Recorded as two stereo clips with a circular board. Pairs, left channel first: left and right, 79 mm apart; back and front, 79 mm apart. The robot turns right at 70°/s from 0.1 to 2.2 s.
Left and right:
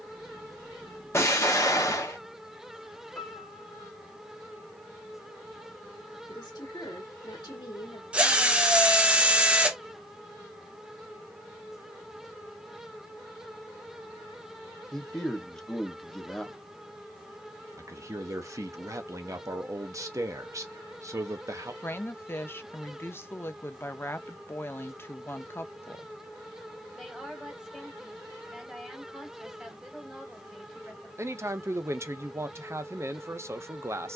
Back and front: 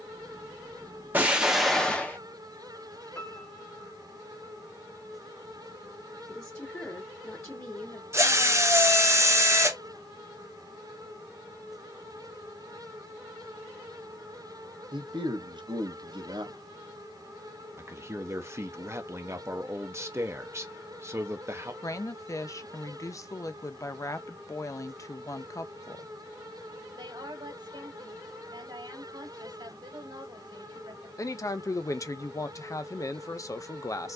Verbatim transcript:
It's to her, not to me. He feared he was going to give out. I could hear their feet rattling up our old stairs, so that the house... Drain the fish and reduce the liquid by rapid boiling to one cupful. They are but scanty, and I am conscious of little novelty to recommend. Any time through the winter you want to have him in for a social glass,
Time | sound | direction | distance
1.1 | an explosion | 55° left | 1.0 m
3.1 | a piano | 140° left | 1.2 m
6.3 | a woman speaking | 125° left | 1.9 m
8.1 | a drill | 20° right | 0.7 m
14.9 | a man speaking | 5° left | 1.1 m
17.8 | a man speaking | 50° right | 0.8 m
21.8 | a woman speaking | 145° left | 0.6 m
26.9 | a woman speaking | 10° right | 2 m
31.2 | a man speaking | 140° right | 0.5 m